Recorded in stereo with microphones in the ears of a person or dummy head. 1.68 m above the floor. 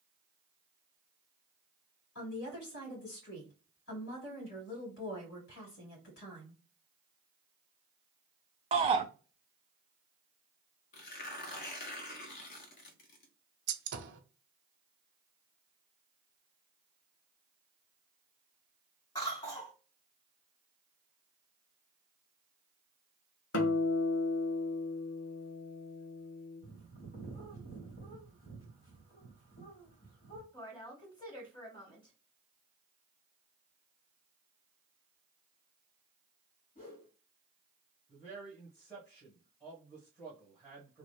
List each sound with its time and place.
2.1 s a woman speaking: 60° left (ahead or behind), 2 m
8.7 s a shout: 25° right (ahead or behind), 0.6 m
10.9 s tearing paper: 50° left (ahead or behind), 0.7 m
13.7 s a gunshot: 60° right (ahead or behind), 0.7 m
19.1 s a cough: 20° left (ahead or behind), 1.6 m
23.5 s a guitar: 60° left (ahead or behind), 0.8 m
26.6 s a bird: 45° left (ahead or behind), 1.5 m
30.5 s a woman speaking: 15° left (ahead or behind), 2 m
36.8 s a whoosh: 25° left (ahead or behind), 1.6 m
38.1 s a man speaking: centre (ahead or behind), 1.5 m